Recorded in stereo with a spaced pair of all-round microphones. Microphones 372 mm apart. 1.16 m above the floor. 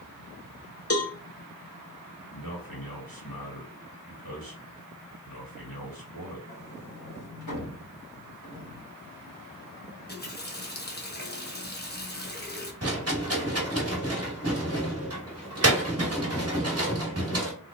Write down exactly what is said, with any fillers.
nothing else mattered, because nothing else would.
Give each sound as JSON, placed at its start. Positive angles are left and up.
{"t": 0.9, "sound": "a cowbell", "side_deg": 40, "distance_m": 0.6}
{"t": 2.3, "sound": "a man speaking", "side_deg": 65, "distance_m": 1.8}
{"t": 6.5, "sound": "a sliding door", "side_deg": 70, "distance_m": 1.8}
{"t": 10.1, "sound": "a running tap", "side_deg": 25, "distance_m": 0.9}
{"t": 12.8, "sound": "a rattle", "side_deg": -40, "distance_m": 1.2}